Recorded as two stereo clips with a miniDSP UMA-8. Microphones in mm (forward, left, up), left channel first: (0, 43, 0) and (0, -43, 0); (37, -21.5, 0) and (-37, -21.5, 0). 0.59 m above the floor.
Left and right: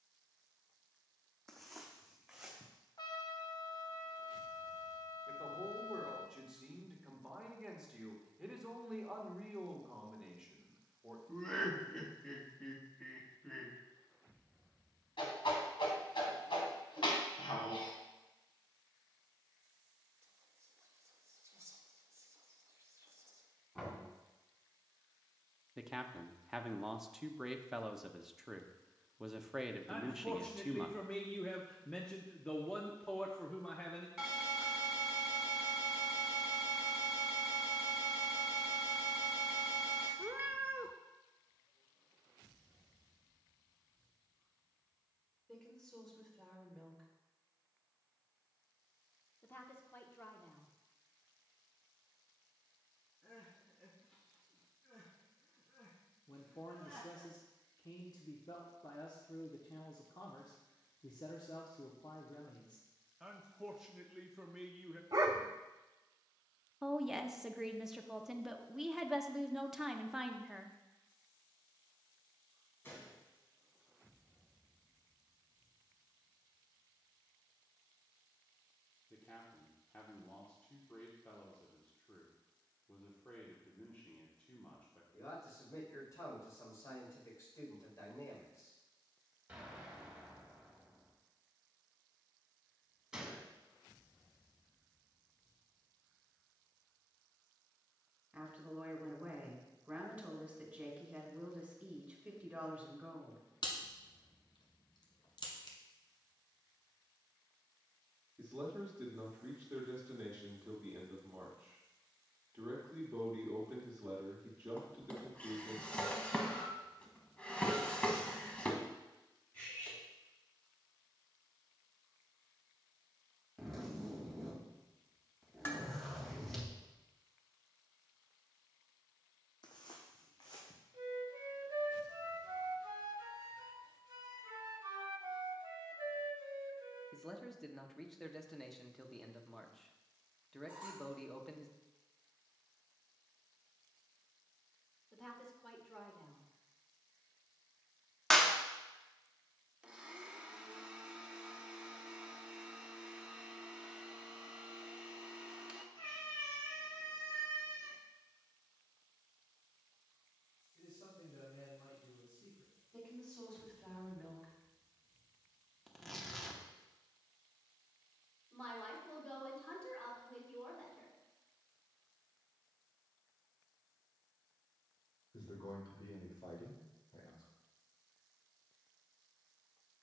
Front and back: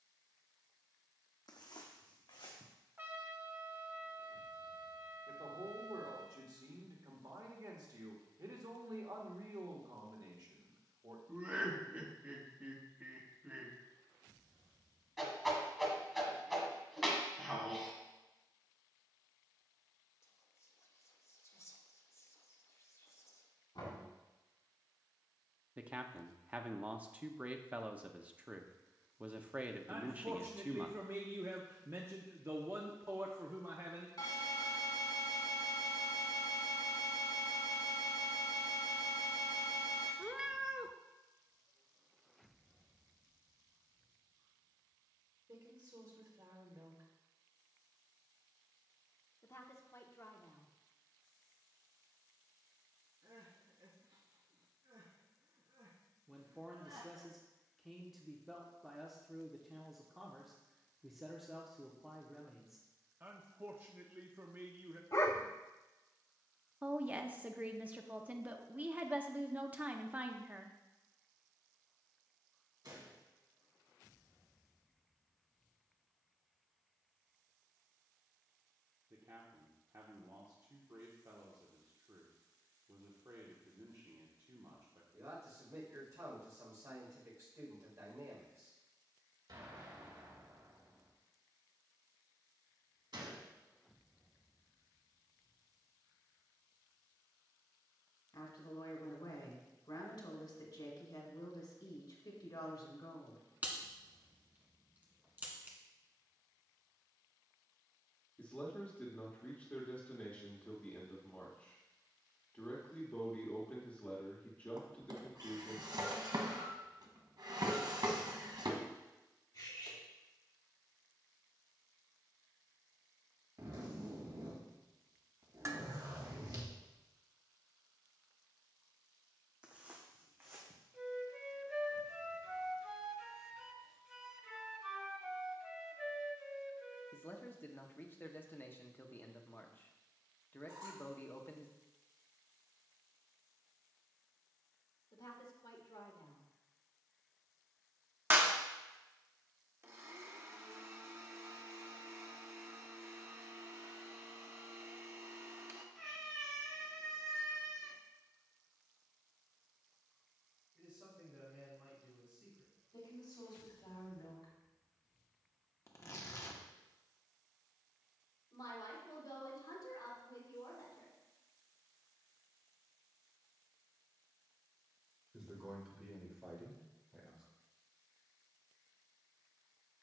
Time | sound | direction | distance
1.5 | footsteps | 5° left | 1.3 m
3.0 | a trumpet | 120° left | 0.8 m
5.3 | a man speaking | 170° right | 1.4 m
11.3 | laughter | 160° left | 1.2 m
15.2 | a whoosh | 90° left | 1.6 m
20.2 | whispering | 40° right | 1.0 m
23.8 | knocking | 10° left | 3.5 m
25.8 | a man speaking | 165° right | 0.6 m
29.9 | a man speaking | 160° left | 0.7 m
34.2 | an alarm | 5° right | 2.5 m
40.2 | a cat meowing | 115° right | 0.6 m
45.5 | a woman speaking | 170° left | 2 m
49.4 | a woman speaking | 35° left | 1.1 m
53.2 | crying | 165° left | 2.5 m
56.3 | a man speaking | 95° left | 1.0 m
63.2 | a man speaking | 170° right | 0.6 m
65.1 | a dog barking | 45° right | 0.8 m
66.8 | a woman speaking | 170° right | 0.6 m
72.8 | a gunshot | 150° left | 2.5 m
79.1 | a man speaking | 155° left | 1.1 m
85.1 | a man speaking | 140° left | 3 m
89.5 | an explosion | 165° right | 2.5 m
93.1 | a gunshot | 170° right | 1.3 m
98.3 | a woman speaking | 15° right | 2 m
103.6 | a crack | 115° left | 1.4 m
108.4 | a man speaking | 40° right | 1.3 m
114.8 | a drawer | 165° left | 1.2 m
119.5 | cutlery clinking | 20° left | 3 m
123.6 | a zipper | 175° left | 2.5 m
125.7 | dishes clattering | 145° left | 0.8 m
129.6 | footsteps | 105° left | 1.3 m
130.9 | a flute | 100° right | 1.1 m
137.1 | a man speaking | 10° left | 0.8 m
140.7 | a squeak | 160° right | 1.8 m
145.1 | a woman speaking | 5° left | 1.4 m
148.3 | a clap | 170° left | 0.8 m
149.8 | a blender | 160° right | 0.8 m
155.9 | a cat meowing | 90° left | 4 m
160.8 | a man speaking | 115° left | 4 m
162.9 | a woman speaking | 10° left | 3.5 m
165.9 | tearing paper | 5° left | 1.0 m
168.5 | a woman speaking | 15° left | 3 m
175.3 | a man speaking | 105° left | 2.5 m